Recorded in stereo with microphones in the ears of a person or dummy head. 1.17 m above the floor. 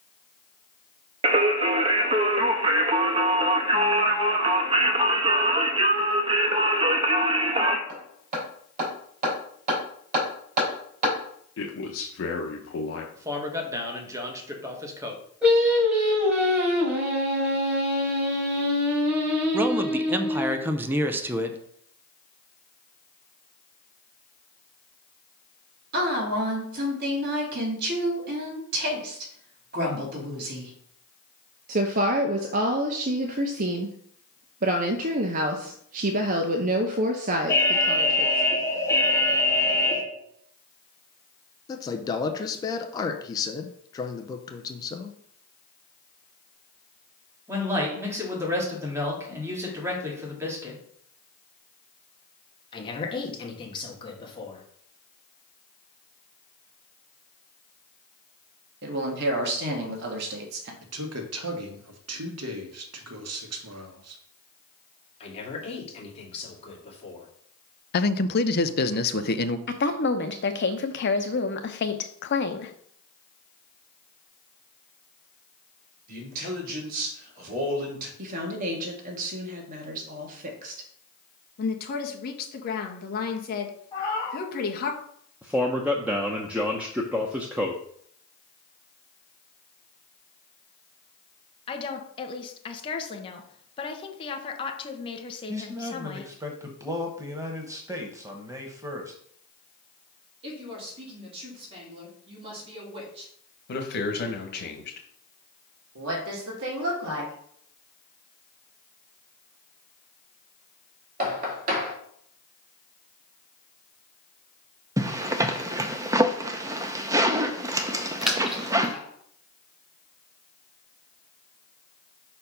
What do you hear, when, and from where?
1.2 s singing: 25° right (ahead or behind), 0.7 m
7.9 s hammering: 45° right (ahead or behind), 3.5 m
11.6 s a man speaking: 65° left (ahead or behind), 1.0 m
13.2 s a man speaking: 10° right (ahead or behind), 1.5 m
15.4 s singing: 5° right (ahead or behind), 3.5 m
19.5 s a man speaking: 10° right (ahead or behind), 0.5 m
25.9 s a woman speaking: 50° right (ahead or behind), 3 m
31.7 s a woman speaking: 40° right (ahead or behind), 0.7 m
37.5 s an alarm: 15° left (ahead or behind), 0.8 m
41.7 s a man speaking: 20° left (ahead or behind), 0.6 m
47.5 s a man speaking: 15° right (ahead or behind), 2.5 m
52.7 s a woman speaking: 25° left (ahead or behind), 1.9 m
58.8 s a man speaking: 60° right (ahead or behind), 1.4 m
60.8 s a man speaking: 80° right, 1.4 m
65.2 s a woman speaking: 30° left (ahead or behind), 2.5 m
67.9 s a man speaking: 50° left (ahead or behind), 0.5 m
69.7 s a woman speaking: 55° left (ahead or behind), 0.7 m
76.1 s a man speaking: 45° right (ahead or behind), 3 m
78.2 s a woman speaking: 40° right (ahead or behind), 1.7 m
81.6 s a woman speaking: 55° left (ahead or behind), 1.5 m
83.9 s a cat meowing: 20° left (ahead or behind), 2.5 m
85.4 s a man speaking: 5° right (ahead or behind), 0.6 m
91.7 s a woman speaking: 30° left (ahead or behind), 1.2 m
95.5 s a man speaking: 10° right (ahead or behind), 1.2 m
100.4 s a woman speaking: 30° right (ahead or behind), 3.5 m
103.7 s a man speaking: 55° left (ahead or behind), 1.3 m
106.0 s a woman speaking: 70° right (ahead or behind), 1.8 m
111.2 s knocking: 45° right (ahead or behind), 2.5 m
115.0 s a zipper: 15° right (ahead or behind), 0.5 m
118.2 s a splash: 5° right (ahead or behind), 2 m